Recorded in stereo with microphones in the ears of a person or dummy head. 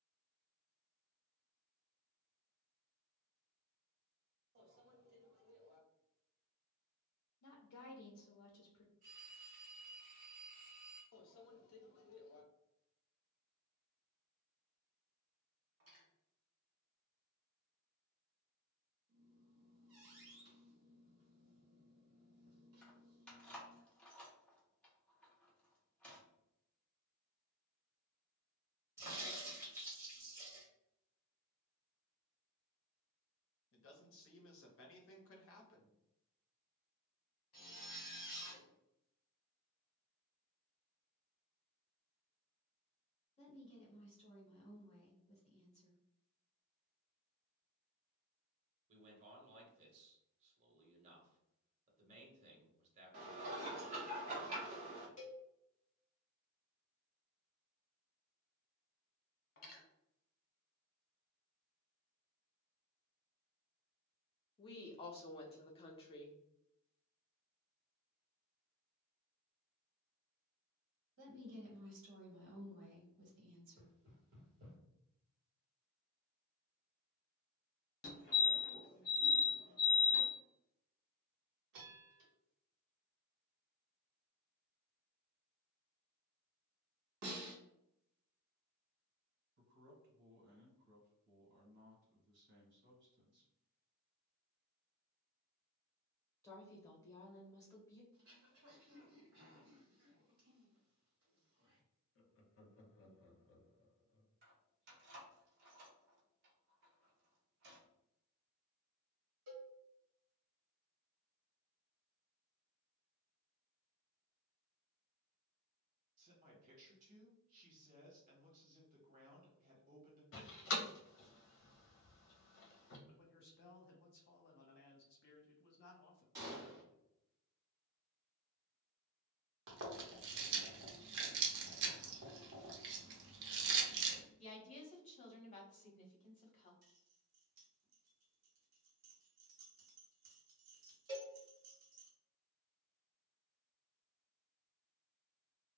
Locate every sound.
4.5 s a microwave: 60° right (ahead or behind), 0.9 m
7.4 s a woman speaking: 85° left, 0.5 m
9.0 s a phone ringing: 65° right (ahead or behind), 1.2 m
11.1 s a microwave: 80° left, 0.5 m
15.8 s cutlery clinking: 50° right (ahead or behind), 1.3 m
19.1 s a squeak: 55° right (ahead or behind), 1.1 m
22.8 s keys jangling: 10° left (ahead or behind), 0.6 m
29.0 s a crack: 20° right (ahead or behind), 0.8 m
33.7 s a man speaking: 55° left (ahead or behind), 0.6 m
37.5 s a zipper: 40° left (ahead or behind), 1.1 m
43.4 s a woman speaking: 30° left (ahead or behind), 0.9 m
48.9 s a man speaking: 35° right (ahead or behind), 1.0 m
53.1 s dishes clattering: 35° right (ahead or behind), 0.8 m
55.2 s a cowbell: 35° left (ahead or behind), 0.7 m
59.6 s cutlery clinking: 50° left (ahead or behind), 1.0 m
64.6 s a woman speaking: 25° left (ahead or behind), 0.5 m
71.2 s a woman speaking: 65° right (ahead or behind), 1.2 m
73.8 s knocking: 55° right (ahead or behind), 1.1 m
78.0 s a fire alarm: 35° left (ahead or behind), 1.2 m
81.7 s a bell: 70° right (ahead or behind), 1.0 m
87.2 s a snare drum: 75° right (ahead or behind), 1.2 m
89.6 s a man speaking: 65° right (ahead or behind), 1.3 m
96.4 s a woman speaking: 10° left (ahead or behind), 0.9 m
98.1 s throat clearing: 45° right (ahead or behind), 0.9 m
102.2 s laughter: 65° left (ahead or behind), 0.8 m
104.4 s keys jangling: 55° right (ahead or behind), 0.8 m
109.5 s a cowbell: 60° right (ahead or behind), 1.1 m
116.2 s a man speaking: 40° right (ahead or behind), 1.2 m
120.3 s a door slam: 65° left (ahead or behind), 0.6 m
123.1 s a man speaking: 50° left (ahead or behind), 0.7 m
126.3 s a gunshot: 15° right (ahead or behind), 1.1 m
129.7 s chewing: 60° right (ahead or behind), 0.8 m
134.4 s a woman speaking: 35° left (ahead or behind), 0.8 m
136.8 s keys jangling: 75° right (ahead or behind), 1.1 m
141.1 s a cowbell: 20° right (ahead or behind), 0.9 m